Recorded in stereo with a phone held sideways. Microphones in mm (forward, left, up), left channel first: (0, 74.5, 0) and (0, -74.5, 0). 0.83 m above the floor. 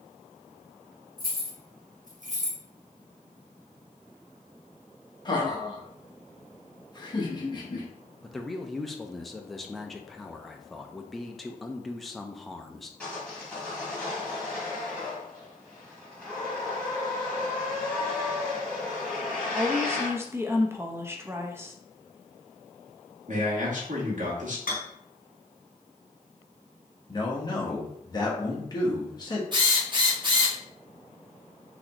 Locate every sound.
1.2 s keys jangling: 80° right, 1.0 m; by 2.6 s 50° right (ahead or behind), 1.0 m
5.2 s laughter: 30° left (ahead or behind), 1.2 m
8.2 s a man speaking: centre (ahead or behind), 0.6 m
13.0 s sawing: 5° left (ahead or behind), 2 m
19.5 s a woman speaking: 15° right (ahead or behind), 0.7 m
23.3 s a man speaking: 60° right (ahead or behind), 1.8 m
24.7 s a rattle: 70° left (ahead or behind), 1.6 m
27.1 s a man speaking: 30° left (ahead or behind), 1.3 m
29.5 s a drill: 30° right (ahead or behind), 1.3 m